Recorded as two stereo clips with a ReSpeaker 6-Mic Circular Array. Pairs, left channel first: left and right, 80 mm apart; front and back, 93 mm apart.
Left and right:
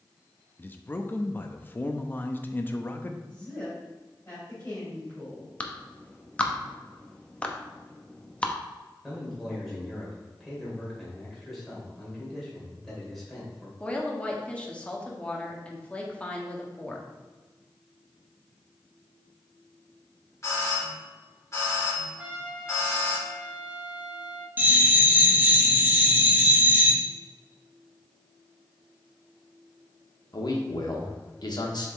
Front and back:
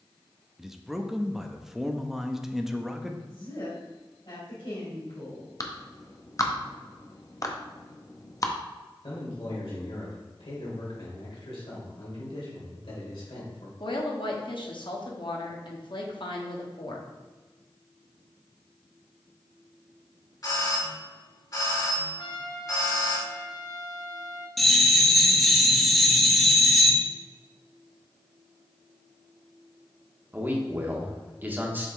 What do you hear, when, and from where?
0.6 s a man speaking: 100° left, 0.5 m
3.3 s a woman speaking: 30° left, 2.5 m
5.6 s a clap: 25° left, 0.7 m
9.0 s a man speaking: 5° left, 3 m
13.8 s a woman speaking: 15° left, 1.2 m
20.4 s a doorbell: 40° left, 1.8 m
22.2 s a trumpet: 25° right, 1.0 m
24.6 s a bell: 85° right, 1.0 m
30.3 s a man speaking: 115° left, 1.2 m